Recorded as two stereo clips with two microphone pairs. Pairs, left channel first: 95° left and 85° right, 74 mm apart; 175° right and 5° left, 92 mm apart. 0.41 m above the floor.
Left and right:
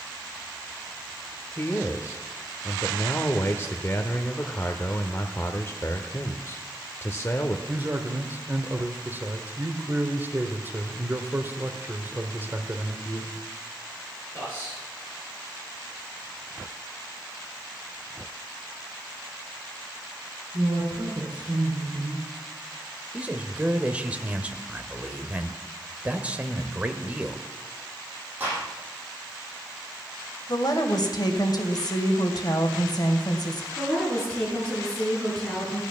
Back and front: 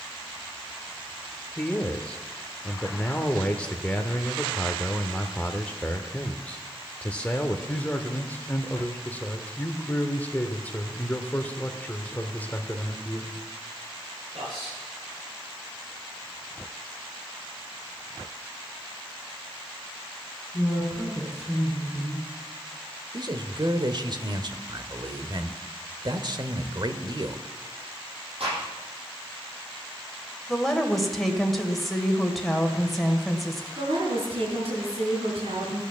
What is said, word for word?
He is, and but now awaits the gathering of a cargo in my father's fair canoes, to sail with these arguments and others besides you clearly stated, sir, in your first lectures of this academic year. Thus. You are perfect, sir. He's as good as she's handsome, I believe, and that's saying a great deal. The letter was taken to the City Hotel in San Francisco. The letter was taken to the City Hotel in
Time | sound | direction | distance
1.6 | a man speaking | 120° left | 0.8 m
7.7 | a man speaking | 115° right | 1.4 m
14.3 | a man speaking | 20° right | 6.5 m
20.5 | a woman speaking | 60° right | 4 m
23.1 | a man speaking | 15° right | 1.1 m
28.4 | a gunshot | 15° right | 8 m
30.5 | a woman speaking | 95° left | 1.9 m
33.8 | a woman speaking | 15° left | 5 m